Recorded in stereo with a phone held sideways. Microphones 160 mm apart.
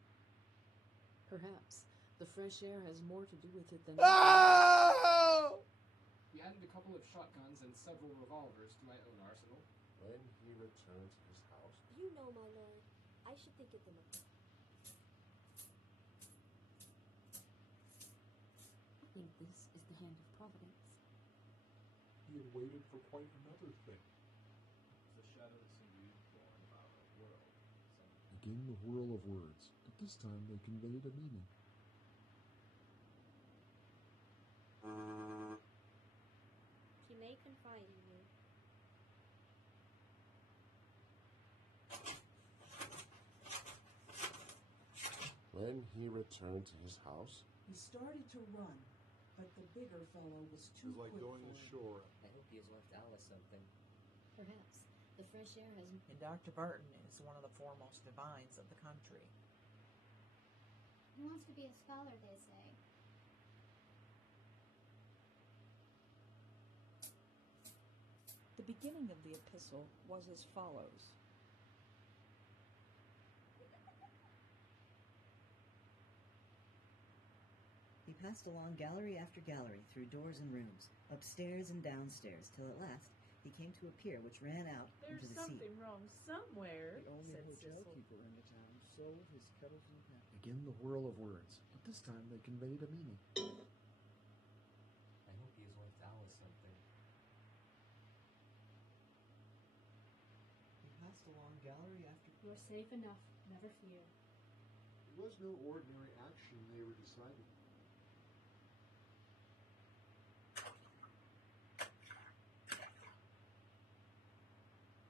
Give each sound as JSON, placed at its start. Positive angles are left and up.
{"t": 1.3, "sound": "a woman speaking", "side_deg": -25, "distance_m": 0.6}
{"t": 4.0, "sound": "a scream", "side_deg": 5, "distance_m": 0.7}
{"t": 6.3, "sound": "a man speaking", "side_deg": 30, "distance_m": 3.0}
{"t": 10.0, "sound": "a man speaking", "side_deg": 35, "distance_m": 2.0}
{"t": 11.9, "sound": "a woman speaking", "side_deg": -35, "distance_m": 0.7}
{"t": 14.1, "sound": "a dropped coin", "side_deg": 15, "distance_m": 2.5}
{"t": 19.0, "sound": "a woman speaking", "side_deg": 25, "distance_m": 0.9}
{"t": 22.3, "sound": "a man speaking", "side_deg": 30, "distance_m": 2.5}
{"t": 25.0, "sound": "a man speaking", "side_deg": 60, "distance_m": 2.0}
{"t": 28.3, "sound": "a man speaking", "side_deg": 35, "distance_m": 0.5}
{"t": 34.8, "sound": "typing on a keyboard", "side_deg": -10, "distance_m": 1.5}
{"t": 37.0, "sound": "a woman speaking", "side_deg": -45, "distance_m": 0.7}
{"t": 41.9, "sound": "scissors", "side_deg": 45, "distance_m": 2.5}
{"t": 45.5, "sound": "a man speaking", "side_deg": -35, "distance_m": 0.5}
{"t": 47.7, "sound": "a woman speaking", "side_deg": 75, "distance_m": 2.5}
{"t": 50.8, "sound": "a man speaking", "side_deg": -30, "distance_m": 0.6}
{"t": 52.2, "sound": "a man speaking", "side_deg": 70, "distance_m": 1.0}
{"t": 54.3, "sound": "a woman speaking", "side_deg": -45, "distance_m": 0.9}
{"t": 56.1, "sound": "a woman speaking", "side_deg": -10, "distance_m": 0.8}
{"t": 61.1, "sound": "a woman speaking", "side_deg": 60, "distance_m": 2.0}
{"t": 67.0, "sound": "a dropped coin", "side_deg": -20, "distance_m": 1.7}
{"t": 68.6, "sound": "a woman speaking", "side_deg": -45, "distance_m": 0.5}
{"t": 73.6, "sound": "a giggle", "side_deg": 50, "distance_m": 3.5}
{"t": 78.1, "sound": "a man speaking", "side_deg": 70, "distance_m": 0.7}
{"t": 85.0, "sound": "a woman speaking", "side_deg": 10, "distance_m": 1.0}
{"t": 87.0, "sound": "a woman speaking", "side_deg": 65, "distance_m": 0.7}
{"t": 90.3, "sound": "a man speaking", "side_deg": -10, "distance_m": 0.9}
{"t": 93.4, "sound": "a cowbell", "side_deg": -5, "distance_m": 0.5}
{"t": 95.2, "sound": "a man speaking", "side_deg": 60, "distance_m": 3.5}
{"t": 100.8, "sound": "a man speaking", "side_deg": -40, "distance_m": 1.6}
{"t": 102.4, "sound": "a woman speaking", "side_deg": 65, "distance_m": 1.9}
{"t": 105.1, "sound": "a man speaking", "side_deg": 25, "distance_m": 2.5}
{"t": 110.6, "sound": "a splash", "side_deg": 75, "distance_m": 1.9}